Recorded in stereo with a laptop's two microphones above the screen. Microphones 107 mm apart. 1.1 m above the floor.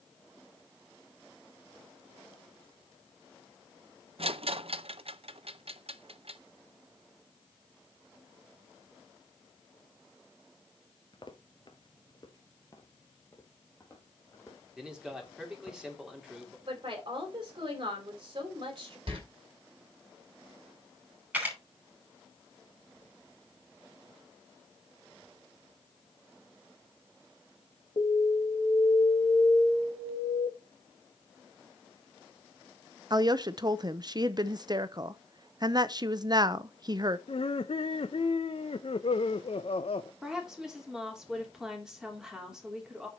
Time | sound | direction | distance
4.2 | a rattle | 65° right (ahead or behind) | 0.6 m
11.1 | footsteps | 45° left (ahead or behind) | 1.5 m
14.8 | a man speaking | 5° right (ahead or behind) | 3 m
16.7 | a woman speaking | 45° right (ahead or behind) | 4.5 m
19.1 | a door slam | 55° right (ahead or behind) | 4 m
21.3 | a camera shutter | 15° right (ahead or behind) | 6 m
28.0 | an alarm | 60° left (ahead or behind) | 1.8 m
33.1 | a woman speaking | 40° right (ahead or behind) | 0.6 m
37.3 | laughter | 65° left (ahead or behind) | 0.6 m
40.2 | a woman speaking | 5° right (ahead or behind) | 3.5 m